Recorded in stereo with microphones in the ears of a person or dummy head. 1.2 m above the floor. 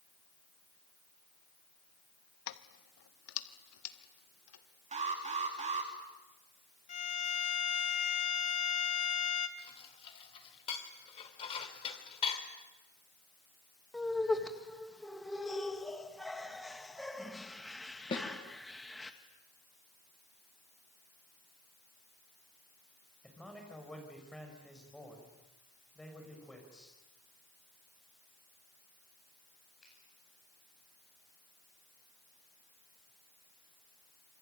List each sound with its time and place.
2.5 s keys jangling: 60° left (ahead or behind), 0.8 m; by 4.6 s 85° left, 2.5 m
4.9 s an alarm: 40° right (ahead or behind), 3 m
6.9 s a violin: 30° left (ahead or behind), 1.0 m
9.6 s dishes clattering: 35° left (ahead or behind), 2.5 m
13.9 s laughter: centre (ahead or behind), 1.7 m
18.1 s a snare drum: 30° left (ahead or behind), 2.5 m
23.2 s a man speaking: 5° right (ahead or behind), 6 m
29.8 s a finger snap: 10° right (ahead or behind), 9 m